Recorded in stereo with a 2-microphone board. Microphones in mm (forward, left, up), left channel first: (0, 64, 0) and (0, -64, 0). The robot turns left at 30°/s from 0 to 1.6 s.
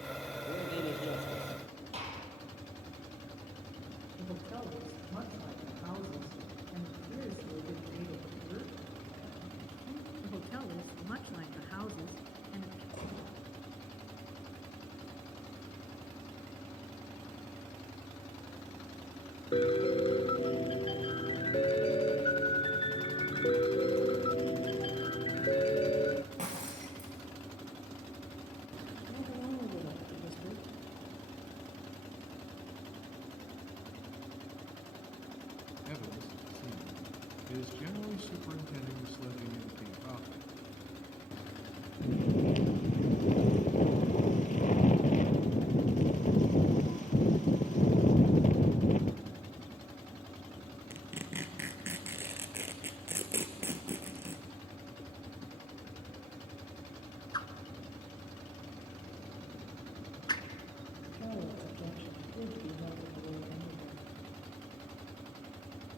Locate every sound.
0.5 s a man speaking: 135° left, 5.5 m; by 1.6 s 100° left, 5.5 m
1.9 s a gunshot: 55° right (ahead or behind), 7 m
4.2 s a woman speaking: 15° right (ahead or behind), 7.5 m
10.2 s a woman speaking: 10° left (ahead or behind), 2.5 m
12.9 s a gunshot: 85° left, 9 m
19.5 s a piano: 45° left (ahead or behind), 0.7 m
26.3 s breaking glass: 70° right (ahead or behind), 8.5 m
29.1 s a woman speaking: 40° left (ahead or behind), 4 m
35.9 s a man speaking: 10° left (ahead or behind), 1.4 m
42.0 s snoring: 80° left, 1.0 m
50.9 s tearing paper: 20° right (ahead or behind), 2 m
57.3 s a whoosh: 35° left (ahead or behind), 1.4 m
61.2 s a woman speaking: 75° left (ahead or behind), 5.5 m